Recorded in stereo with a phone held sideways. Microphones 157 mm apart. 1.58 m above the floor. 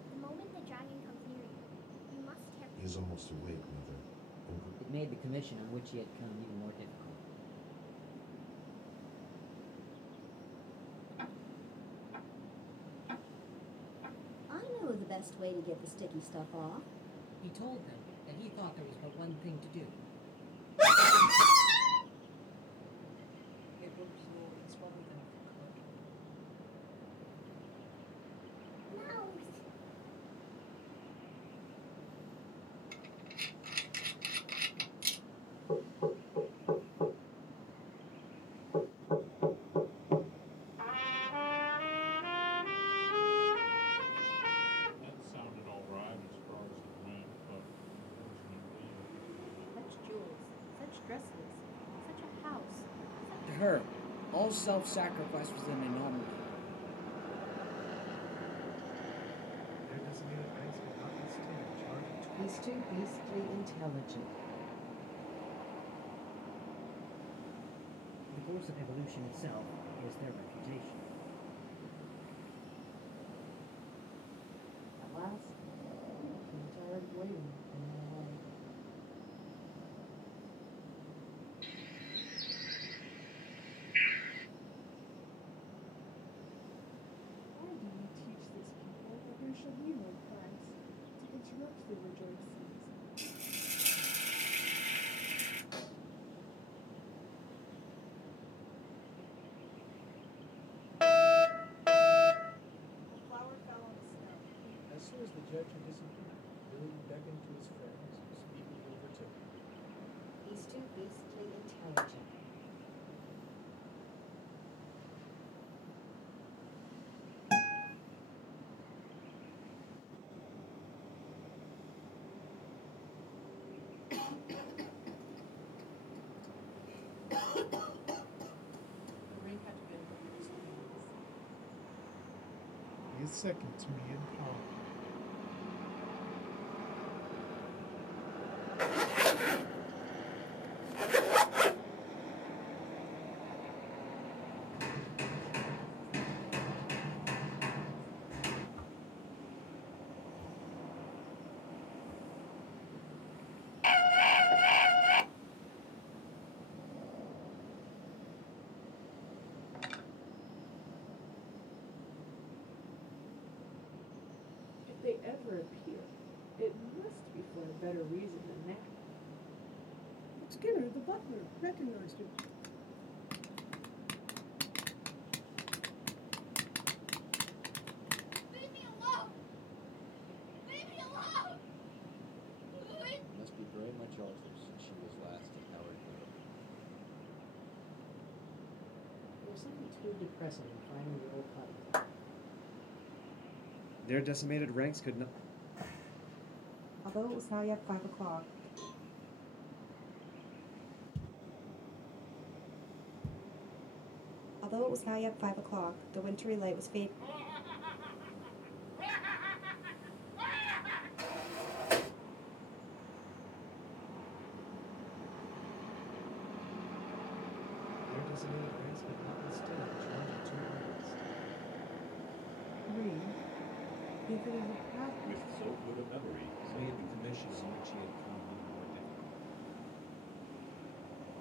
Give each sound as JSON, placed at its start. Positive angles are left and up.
{"t": 0.1, "sound": "a woman speaking", "side_deg": -10, "distance_m": 0.9}
{"t": 2.8, "sound": "a man speaking", "side_deg": -50, "distance_m": 2.0}
{"t": 4.8, "sound": "a man speaking", "side_deg": -40, "distance_m": 0.6}
{"t": 11.2, "sound": "ticking", "side_deg": -45, "distance_m": 1.2}
{"t": 14.5, "sound": "a woman speaking", "side_deg": -30, "distance_m": 0.6}
{"t": 17.4, "sound": "a man speaking", "side_deg": 75, "distance_m": 1.0}
{"t": 20.8, "sound": "a scream", "side_deg": -5, "distance_m": 1.1}
{"t": 23.8, "sound": "a woman speaking", "side_deg": -50, "distance_m": 1.7}
{"t": 28.9, "sound": "a child speaking", "side_deg": -50, "distance_m": 2.5}
{"t": 32.9, "sound": "breathing", "side_deg": -65, "distance_m": 0.8}
{"t": 35.7, "sound": "knocking", "side_deg": 45, "distance_m": 0.7}
{"t": 40.8, "sound": "a trumpet", "side_deg": -50, "distance_m": 1.5}
{"t": 45.0, "sound": "a man speaking", "side_deg": -55, "distance_m": 2.0}
{"t": 49.8, "sound": "a woman speaking", "side_deg": -15, "distance_m": 0.8}
{"t": 53.5, "sound": "a man speaking", "side_deg": 65, "distance_m": 0.5}
{"t": 59.8, "sound": "a man speaking", "side_deg": -10, "distance_m": 2.0}
{"t": 62.4, "sound": "a woman speaking", "side_deg": -20, "distance_m": 0.9}
{"t": 68.3, "sound": "a man speaking", "side_deg": -75, "distance_m": 0.5}
{"t": 75.0, "sound": "a woman speaking", "side_deg": -25, "distance_m": 1.3}
{"t": 81.6, "sound": "a bird", "side_deg": -60, "distance_m": 1.1}
{"t": 87.5, "sound": "a woman speaking", "side_deg": 50, "distance_m": 0.6}
{"t": 93.2, "sound": "frying", "side_deg": -45, "distance_m": 1.0}
{"t": 95.7, "sound": "a snare drum", "side_deg": 25, "distance_m": 0.6}
{"t": 101.0, "sound": "a fire alarm", "side_deg": -5, "distance_m": 0.8}
{"t": 103.1, "sound": "a woman speaking", "side_deg": 40, "distance_m": 1.8}
{"t": 104.9, "sound": "a man speaking", "side_deg": 20, "distance_m": 1.2}
{"t": 110.5, "sound": "a woman speaking", "side_deg": -50, "distance_m": 2.0}
{"t": 112.0, "sound": "a clap", "side_deg": 30, "distance_m": 0.7}
{"t": 117.5, "sound": "a guitar", "side_deg": -5, "distance_m": 2.5}
{"t": 124.1, "sound": "a cough", "side_deg": 60, "distance_m": 0.6}
{"t": 129.3, "sound": "a woman speaking", "side_deg": -55, "distance_m": 2.0}
{"t": 133.1, "sound": "a man speaking", "side_deg": -60, "distance_m": 0.6}
{"t": 138.8, "sound": "a zipper", "side_deg": 5, "distance_m": 0.8}
{"t": 144.7, "sound": "hammering", "side_deg": 15, "distance_m": 2.0}
{"t": 148.8, "sound": "a whoosh", "side_deg": -50, "distance_m": 1.4}
{"t": 153.8, "sound": "a scream", "side_deg": 55, "distance_m": 0.6}
{"t": 159.8, "sound": "cutlery clinking", "side_deg": 5, "distance_m": 0.7}
{"t": 164.9, "sound": "a woman speaking", "side_deg": -65, "distance_m": 1.2}
{"t": 170.4, "sound": "a man speaking", "side_deg": 70, "distance_m": 0.6}
{"t": 172.4, "sound": "tapping", "side_deg": 10, "distance_m": 0.5}
{"t": 178.5, "sound": "a shout", "side_deg": -45, "distance_m": 2.0}
{"t": 183.3, "sound": "a man speaking", "side_deg": -35, "distance_m": 0.7}
{"t": 189.4, "sound": "a man speaking", "side_deg": 30, "distance_m": 0.8}
{"t": 191.9, "sound": "a clap", "side_deg": 30, "distance_m": 1.4}
{"t": 194.0, "sound": "a man speaking", "side_deg": 75, "distance_m": 0.6}
{"t": 195.3, "sound": "a cupboard door", "side_deg": -15, "distance_m": 0.9}
{"t": 197.0, "sound": "a woman speaking", "side_deg": -35, "distance_m": 0.7}
{"t": 198.8, "sound": "a cowbell", "side_deg": -5, "distance_m": 1.8}
{"t": 201.2, "sound": "a thud", "side_deg": -40, "distance_m": 1.9}
{"t": 204.6, "sound": "a woman speaking", "side_deg": -45, "distance_m": 0.7}
{"t": 207.2, "sound": "laughter", "side_deg": -20, "distance_m": 1.6}
{"t": 211.2, "sound": "a sliding door", "side_deg": -15, "distance_m": 1.6}
{"t": 218.0, "sound": "a man speaking", "side_deg": 25, "distance_m": 1.9}
{"t": 222.9, "sound": "a woman speaking", "side_deg": 10, "distance_m": 0.6}
{"t": 225.2, "sound": "a man speaking", "side_deg": -70, "distance_m": 0.8}
{"t": 226.6, "sound": "a man speaking", "side_deg": 25, "distance_m": 1.4}